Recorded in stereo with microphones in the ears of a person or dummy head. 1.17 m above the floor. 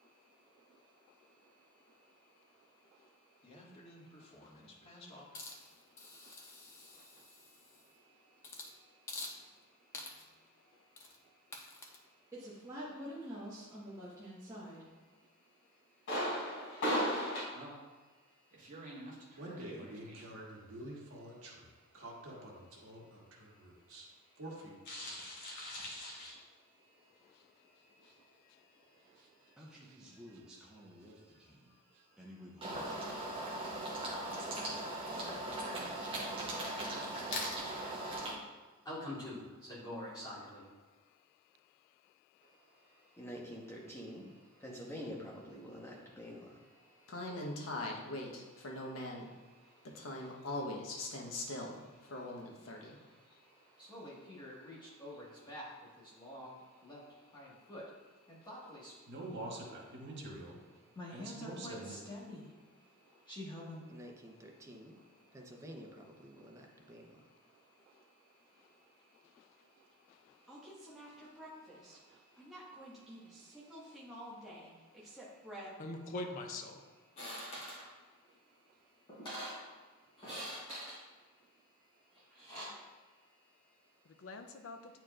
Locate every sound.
3.4 s a man speaking: 40° left (ahead or behind), 1.6 m
5.3 s a hiss: 20° left (ahead or behind), 0.7 m
12.3 s a woman speaking: 20° right (ahead or behind), 1.3 m
16.1 s a pop: 70° left (ahead or behind), 3 m
17.5 s a man speaking: 45° right (ahead or behind), 1.5 m
19.4 s a man speaking: 75° right (ahead or behind), 1.5 m
24.9 s crumpling: 65° left (ahead or behind), 1.1 m
29.6 s a man speaking: 5° right (ahead or behind), 0.6 m
32.6 s boiling: 30° right (ahead or behind), 0.9 m
37.3 s chewing: 80° left, 1.0 m
38.9 s a man speaking: 20° left (ahead or behind), 3 m
43.2 s a man speaking: 10° left (ahead or behind), 1.0 m
47.1 s a man speaking: 85° left, 1.1 m
53.8 s a man speaking: 20° left (ahead or behind), 1.6 m
59.1 s a man speaking: 55° right (ahead or behind), 1.6 m
61.0 s a woman speaking: 20° left (ahead or behind), 1.7 m
63.9 s a man speaking: 15° right (ahead or behind), 0.7 m
70.5 s a woman speaking: 5° right (ahead or behind), 1.7 m
75.8 s a man speaking: 55° left (ahead or behind), 0.8 m
77.2 s footsteps: 35° left (ahead or behind), 2.0 m; by 82.8 s 20° left (ahead or behind), 5 m
84.0 s a woman speaking: 70° left (ahead or behind), 0.6 m